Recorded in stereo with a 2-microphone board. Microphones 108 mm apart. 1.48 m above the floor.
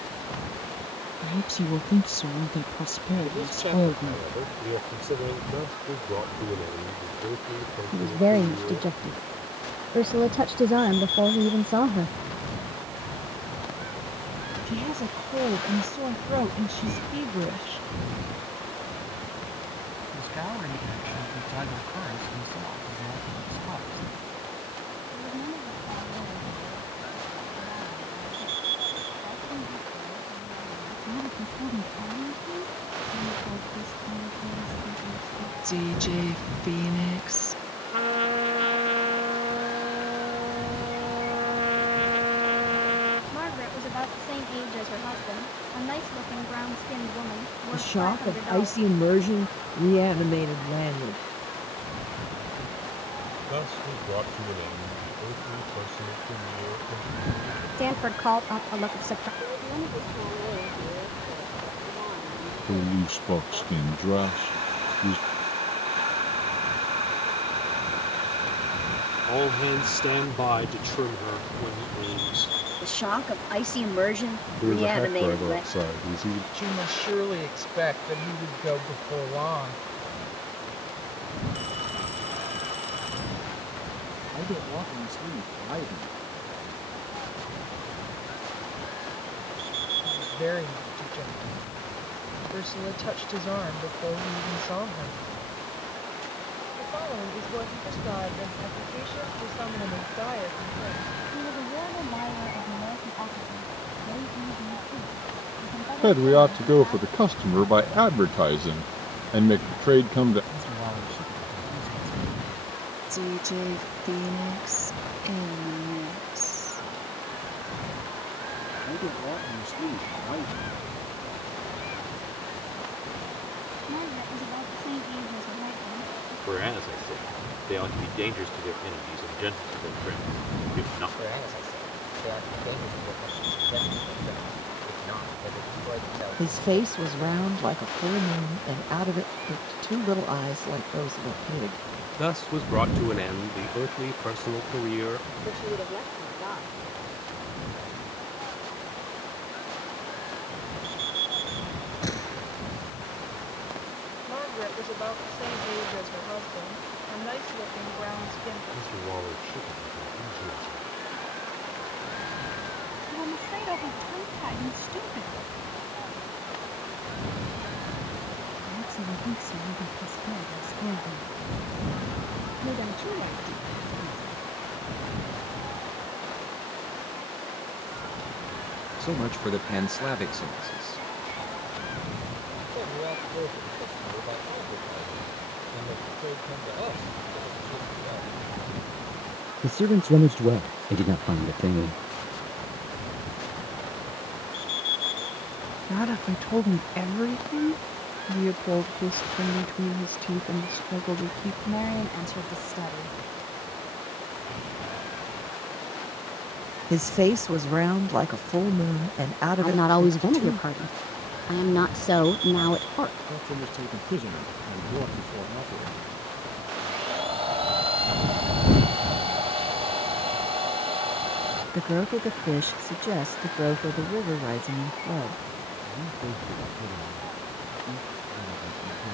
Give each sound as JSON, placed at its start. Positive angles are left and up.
{"t": 1.2, "sound": "a woman speaking", "side_deg": 65}
{"t": 3.2, "sound": "a man speaking", "side_deg": -80}
{"t": 5.5, "sound": "a man speaking", "side_deg": -40}
{"t": 7.9, "sound": "a woman speaking", "side_deg": -50}
{"t": 14.7, "sound": "a woman speaking", "side_deg": -75}
{"t": 20.1, "sound": "a man speaking", "side_deg": -15}
{"t": 25.1, "sound": "a woman speaking", "side_deg": -55}
{"t": 31.1, "sound": "a woman speaking", "side_deg": -30}
{"t": 35.6, "sound": "a woman speaking", "side_deg": 10}
{"t": 37.9, "sound": "a trumpet", "side_deg": -75}
{"t": 43.3, "sound": "a woman speaking", "side_deg": 15}
{"t": 47.7, "sound": "a woman speaking", "side_deg": 85}
{"t": 53.5, "sound": "a man speaking", "side_deg": -80}
{"t": 57.8, "sound": "a woman speaking", "side_deg": -20}
{"t": 59.4, "sound": "a woman speaking", "side_deg": -60}
{"t": 62.7, "sound": "a man speaking", "side_deg": 60}
{"t": 64.2, "sound": "breathing", "side_deg": -85}
{"t": 69.3, "sound": "a man speaking", "side_deg": 60}
{"t": 72.8, "sound": "a woman speaking", "side_deg": 10}
{"t": 74.6, "sound": "a man speaking", "side_deg": -5}
{"t": 76.5, "sound": "a woman speaking", "side_deg": -5}
{"t": 81.5, "sound": "a phone ringing", "side_deg": -85}
{"t": 84.3, "sound": "a man speaking", "side_deg": -40}
{"t": 90.0, "sound": "a woman speaking", "side_deg": 10}
{"t": 96.8, "sound": "a woman speaking", "side_deg": 0}
{"t": 101.3, "sound": "a woman speaking", "side_deg": 35}
{"t": 106.0, "sound": "a man speaking", "side_deg": -45}
{"t": 110.5, "sound": "a man speaking", "side_deg": -60}
{"t": 113.1, "sound": "a woman speaking", "side_deg": -30}
{"t": 118.8, "sound": "a man speaking", "side_deg": 85}
{"t": 123.9, "sound": "a woman speaking", "side_deg": -90}
{"t": 126.5, "sound": "a man speaking", "side_deg": -15}
{"t": 131.2, "sound": "a man speaking", "side_deg": -35}
{"t": 136.4, "sound": "a woman speaking", "side_deg": -45}
{"t": 142.2, "sound": "a man speaking", "side_deg": 5}
{"t": 145.4, "sound": "a woman speaking", "side_deg": 0}
{"t": 152.0, "sound": "a gunshot", "side_deg": 35}
{"t": 154.3, "sound": "a woman speaking", "side_deg": 10}
{"t": 158.7, "sound": "a man speaking", "side_deg": -15}
{"t": 163.1, "sound": "a woman speaking", "side_deg": -20}
{"t": 168.7, "sound": "a woman speaking", "side_deg": 20}
{"t": 172.6, "sound": "a woman speaking", "side_deg": -80}
{"t": 179.0, "sound": "a man speaking", "side_deg": 5}
{"t": 182.8, "sound": "a man speaking", "side_deg": -90}
{"t": 189.6, "sound": "a man speaking", "side_deg": -80}
{"t": 195.9, "sound": "a woman speaking", "side_deg": 15}
{"t": 201.7, "sound": "a woman speaking", "side_deg": 35}
{"t": 206.9, "sound": "a woman speaking", "side_deg": -25}
{"t": 209.6, "sound": "a woman speaking", "side_deg": 40}
{"t": 213.3, "sound": "a man speaking", "side_deg": -70}
{"t": 216.8, "sound": "a blender", "side_deg": -65}
{"t": 221.7, "sound": "a woman speaking", "side_deg": -20}
{"t": 225.8, "sound": "a man speaking", "side_deg": -70}